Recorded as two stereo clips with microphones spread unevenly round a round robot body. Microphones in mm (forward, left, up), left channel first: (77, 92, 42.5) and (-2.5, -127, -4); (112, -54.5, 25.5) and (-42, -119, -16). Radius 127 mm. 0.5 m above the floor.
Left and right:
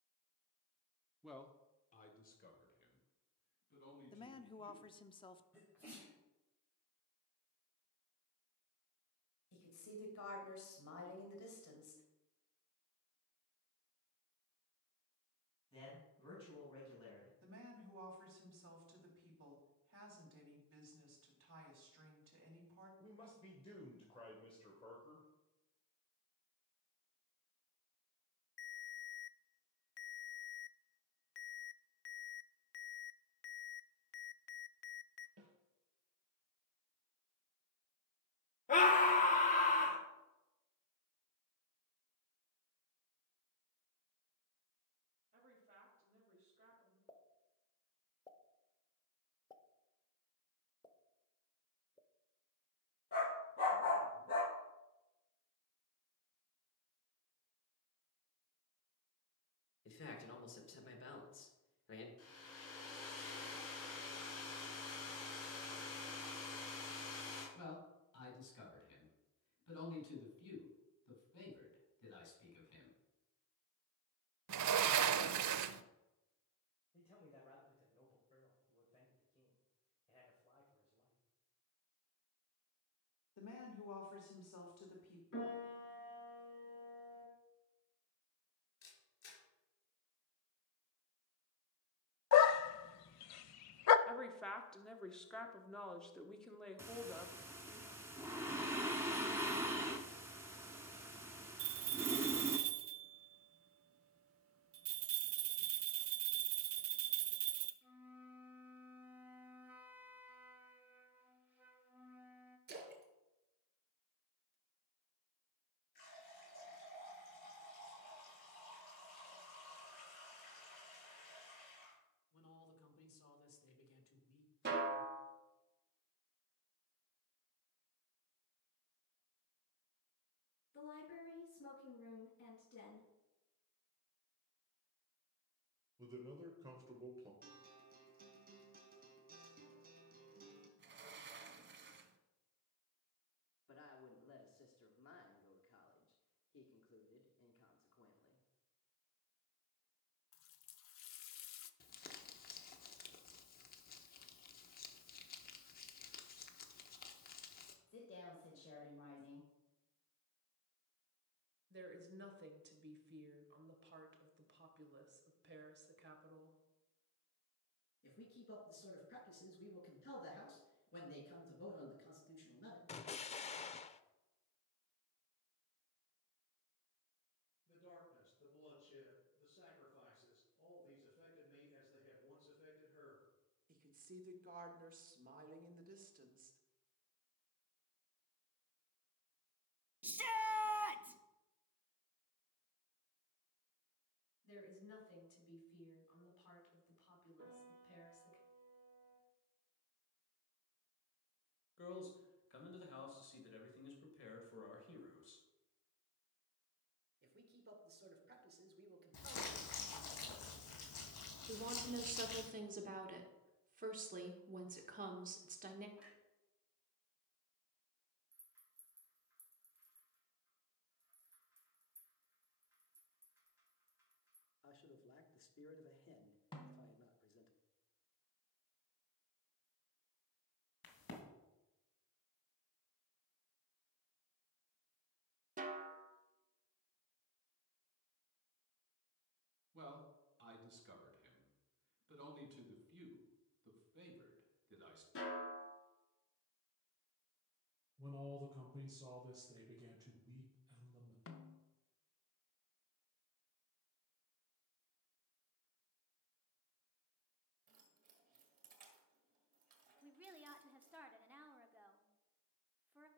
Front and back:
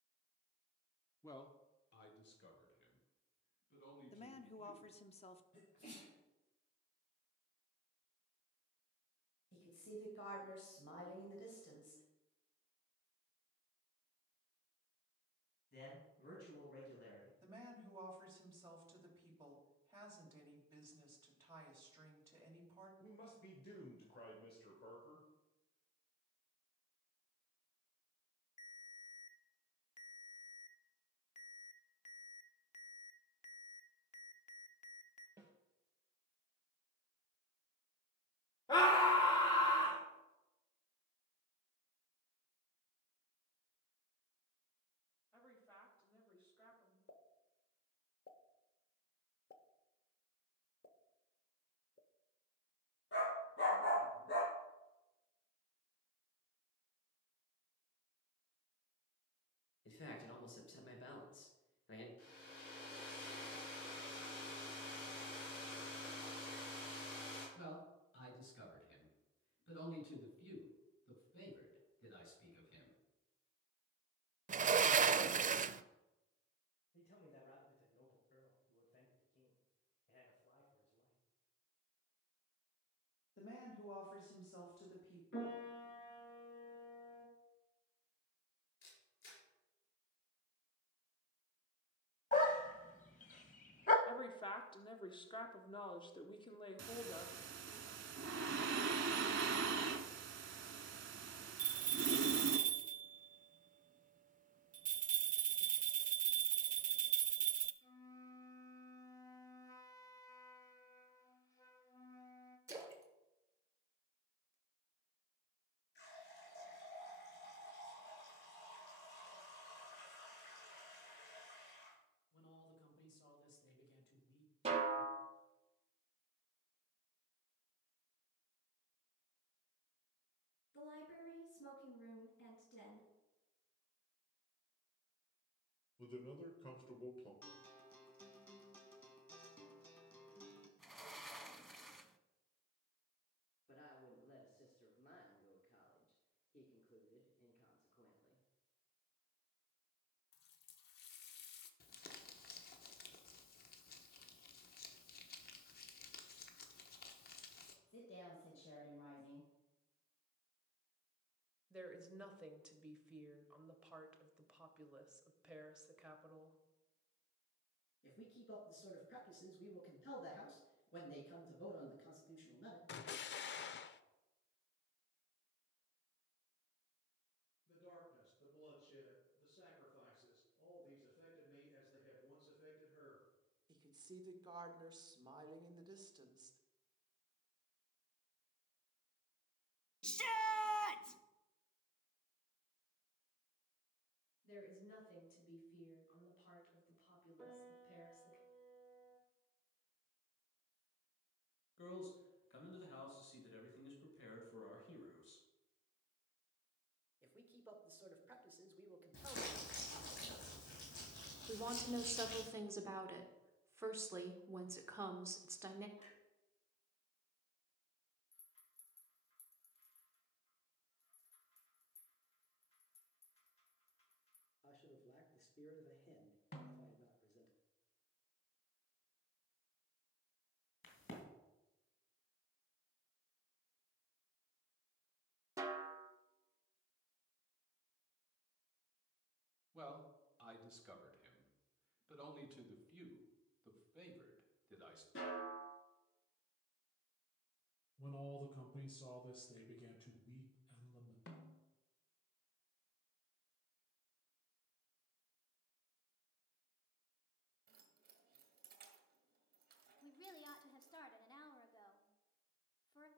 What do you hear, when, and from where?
1.2 s a man speaking: 75° right, 0.8 m; by 4.9 s 20° left, 5.5 m
4.1 s a woman speaking: 5° left, 0.7 m
5.5 s a sneeze: 15° right, 3 m
9.5 s a woman speaking: 65° left, 2.5 m
15.7 s a man speaking: straight ahead, 4.5 m
17.4 s a woman speaking: 90° right, 3.5 m
23.0 s a man speaking: straight ahead, 2 m
28.6 s a ringtone: 65° left, 0.5 m
35.4 s a snare drum: 80° right, 3 m
38.7 s a scream: 90° left, 1.3 m
45.3 s a woman speaking: 60° right, 3 m
47.1 s a pop: 10° right, 1.0 m
53.1 s a dog barking: 20° left, 6 m
59.9 s a man speaking: 30° left, 1.8 m
62.2 s a hair dryer: 45° left, 6.5 m
67.5 s a man speaking: 50° left, 6 m
74.5 s a sliding door: 110° right, 0.6 m
76.9 s a man speaking: straight ahead, 3 m
83.4 s a woman speaking: 55° left, 1.6 m
85.3 s a piano: 35° left, 6.5 m
88.8 s a camera shutter: 40° left, 5 m
92.3 s a dog barking: 75° left, 0.6 m
94.1 s a woman speaking: 35° right, 1.1 m
96.8 s breathing: 165° left, 0.8 m
101.6 s a bell: 125° right, 0.6 m
107.8 s a flute: 55° right, 1.4 m
112.7 s a splash: 105° right, 2.0 m
116.0 s a running tap: 20° left, 6.5 m
122.3 s a man speaking: 45° left, 2.5 m
124.7 s a snare drum: 130° right, 2 m
130.7 s a woman speaking: 20° left, 7 m
136.0 s a man speaking: 45° right, 1.9 m
137.4 s a guitar: 60° right, 2.5 m
140.8 s a sliding door: 65° right, 1.0 m
143.7 s a woman speaking: 75° left, 1.4 m
150.3 s a running tap: 45° left, 0.7 m
151.8 s crumpling: 20° left, 1.2 m
157.9 s a woman speaking: 35° left, 2 m
161.7 s a woman speaking: 80° right, 2 m
168.0 s a man speaking: 20° left, 6.5 m
172.9 s an explosion: 5° left, 0.6 m
177.7 s a man speaking: 15° left, 7 m
183.7 s a woman speaking: 120° right, 1.5 m
190.0 s a shout: 95° right, 0.7 m
194.4 s a woman speaking: 40° left, 5.5 m
197.4 s a piano: 65° right, 4.5 m
201.8 s a man speaking: 35° left, 2.5 m
207.2 s a man speaking: 90° right, 2 m
209.1 s crumpling: 55° left, 5.5 m
211.5 s a woman speaking: 105° right, 1.5 m
216.0 s a clunk: 25° right, 4 m
218.3 s a rattle: 35° right, 3 m
224.6 s a man speaking: 75° left, 1.4 m
226.5 s a snare drum: straight ahead, 2 m
230.8 s a crack: 30° left, 2.5 m
235.6 s a snare drum: 115° right, 1.1 m
239.7 s a man speaking: 80° right, 3.5 m
245.2 s a snare drum: 35° left, 5 m
248.0 s a man speaking: 40° right, 2 m
251.3 s a snare drum: 50° left, 1.2 m
257.7 s keys jangling: 160° right, 1.7 m
260.0 s a woman speaking: 50° right, 1.2 m